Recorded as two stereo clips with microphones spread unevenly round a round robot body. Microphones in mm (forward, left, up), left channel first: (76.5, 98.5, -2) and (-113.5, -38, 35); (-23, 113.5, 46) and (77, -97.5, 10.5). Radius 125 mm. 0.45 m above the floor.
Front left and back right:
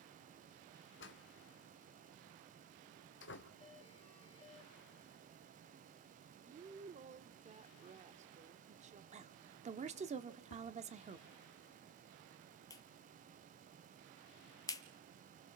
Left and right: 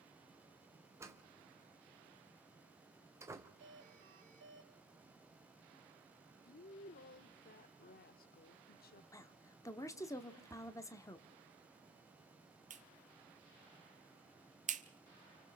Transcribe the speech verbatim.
Well, the worst is over with all of us, I hope.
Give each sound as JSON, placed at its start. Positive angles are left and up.
{"t": 1.0, "sound": "a door slam", "azimuth_deg": 10, "distance_m": 1.9}
{"t": 3.6, "sound": "a doorbell", "azimuth_deg": -35, "distance_m": 4.5}
{"t": 6.5, "sound": "a woman speaking", "azimuth_deg": 160, "distance_m": 1.1}
{"t": 9.1, "sound": "a woman speaking", "azimuth_deg": -170, "distance_m": 1.3}
{"t": 10.5, "sound": "tapping", "azimuth_deg": 15, "distance_m": 2.0}
{"t": 12.7, "sound": "a clap", "azimuth_deg": -30, "distance_m": 1.4}